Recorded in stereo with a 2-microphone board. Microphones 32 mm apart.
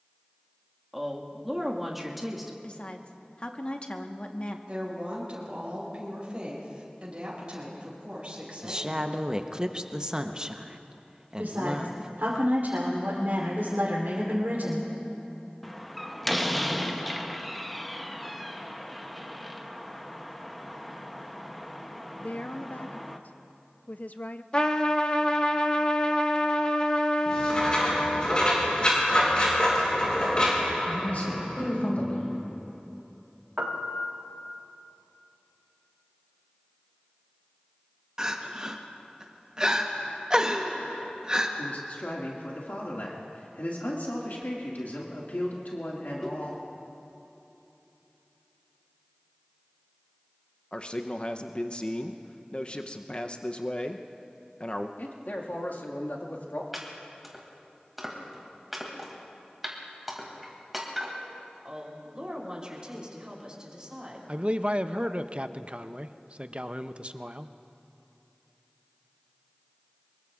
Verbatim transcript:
Oh, Laura wants your taste. Besides, how can I tell him what next? Their want of all pure faith and appetite for coarse The excitement. shadow eclipsed the sunshine, and Besides, love. how can I tell in what manner this letter may have been written? There on the back of it, with his right Music in front of me. Who's striving for the fatherland, and his unselfish patriotism appealed to one and all. Our signal hasn't been seen. No ships have passed this way. And our It therefore assumed that the withdrawal. Oh, Laura wants your taste to help us to decide. I believe I have heard of Captain Conway, said Calhoun with a smile.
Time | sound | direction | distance
0.9 | a woman speaking | 5° right (ahead or behind) | 1.6 m
2.6 | a woman speaking | 40° left (ahead or behind) | 1.0 m
4.7 | a woman speaking | 35° right (ahead or behind) | 5.5 m
8.6 | a woman speaking | 25° right (ahead or behind) | 0.7 m
11.4 | a woman speaking | 80° right | 3 m
15.6 | a door slam | 5° left (ahead or behind) | 0.7 m
22.2 | a woman speaking | 55° left (ahead or behind) | 0.6 m
24.5 | a trumpet | 30° left (ahead or behind) | 0.9 m
27.3 | writing | 30° left (ahead or behind) | 6 m
30.9 | a man speaking | 50° left (ahead or behind) | 5 m
33.6 | a piano | 45° right (ahead or behind) | 1.3 m
38.2 | crying | 25° right (ahead or behind) | 1.1 m
41.6 | a man speaking | 70° left (ahead or behind) | 1.8 m
46.2 | a whoosh | 25° left (ahead or behind) | 2.5 m
50.7 | a man speaking | 30° left (ahead or behind) | 0.6 m
55.0 | a man speaking | 60° left (ahead or behind) | 1.7 m
56.7 | chopping | 5° right (ahead or behind) | 2.5 m
61.6 | a woman speaking | 30° right (ahead or behind) | 3 m
64.3 | a man speaking | 35° right (ahead or behind) | 0.5 m